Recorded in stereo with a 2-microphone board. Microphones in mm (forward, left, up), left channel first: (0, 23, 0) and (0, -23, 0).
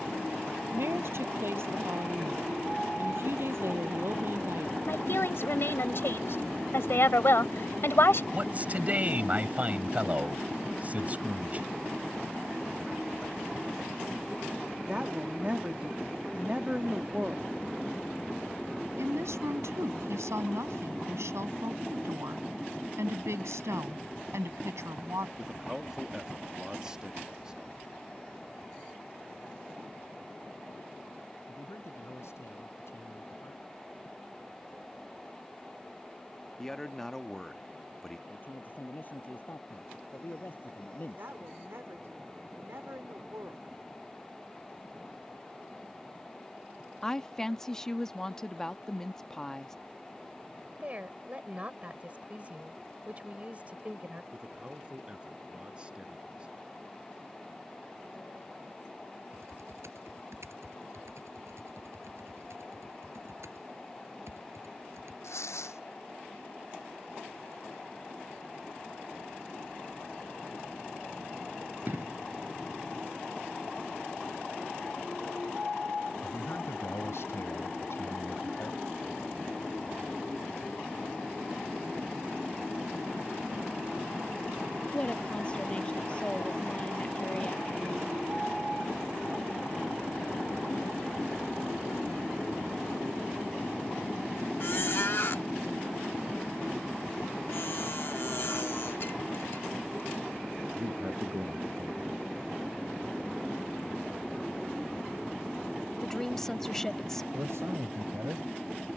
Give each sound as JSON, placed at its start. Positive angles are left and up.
{"t": 0.7, "sound": "a woman speaking", "side_deg": -60}
{"t": 4.9, "sound": "a woman speaking", "side_deg": 60}
{"t": 8.3, "sound": "a man speaking", "side_deg": -35}
{"t": 14.9, "sound": "a woman speaking", "side_deg": -30}
{"t": 19.0, "sound": "a woman speaking", "side_deg": -80}
{"t": 25.4, "sound": "a man speaking", "side_deg": -20}
{"t": 31.5, "sound": "a man speaking", "side_deg": 75}
{"t": 36.6, "sound": "a man speaking", "side_deg": 10}
{"t": 38.3, "sound": "a man speaking", "side_deg": 40}
{"t": 41.1, "sound": "a woman speaking", "side_deg": -65}
{"t": 47.0, "sound": "a woman speaking", "side_deg": 10}
{"t": 50.8, "sound": "a woman speaking", "side_deg": -30}
{"t": 54.3, "sound": "a man speaking", "side_deg": -25}
{"t": 59.3, "sound": "typing on a keyboard", "side_deg": -75}
{"t": 65.2, "sound": "tearing paper", "side_deg": 80}
{"t": 71.9, "sound": "an explosion", "side_deg": -50}
{"t": 76.2, "sound": "a man speaking", "side_deg": 70}
{"t": 84.9, "sound": "a woman speaking", "side_deg": 25}
{"t": 94.6, "sound": "a squeak", "side_deg": 50}
{"t": 100.8, "sound": "a man speaking", "side_deg": -65}
{"t": 106.0, "sound": "a woman speaking", "side_deg": 10}
{"t": 107.3, "sound": "a man speaking", "side_deg": -75}